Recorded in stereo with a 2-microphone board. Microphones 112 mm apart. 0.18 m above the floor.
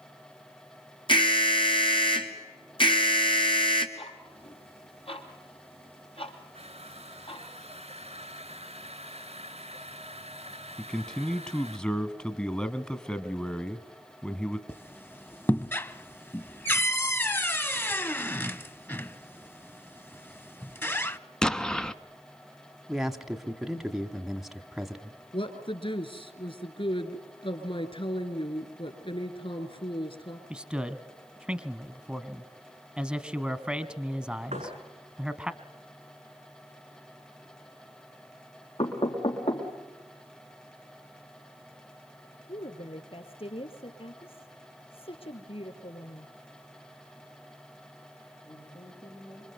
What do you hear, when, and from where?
1.1 s an alarm: 45° left (ahead or behind), 1.9 m
4.0 s ticking: 55° left (ahead or behind), 2.5 m
6.5 s crushing: 65° right (ahead or behind), 2.5 m
10.8 s a man speaking: 15° left (ahead or behind), 1.3 m
14.7 s a squeak: 20° left (ahead or behind), 0.7 m
21.4 s an explosion: 5° left (ahead or behind), 0.6 m
22.9 s a man speaking: 5° right (ahead or behind), 1.2 m
25.3 s a woman speaking: 55° left (ahead or behind), 3 m
30.5 s a man speaking: 10° right (ahead or behind), 1.0 m
34.5 s a door slam: 70° right (ahead or behind), 6.5 m
38.8 s knocking: 55° left (ahead or behind), 5 m
42.5 s a woman speaking: 55° left (ahead or behind), 3.5 m
48.5 s a woman speaking: 40° left (ahead or behind), 8.5 m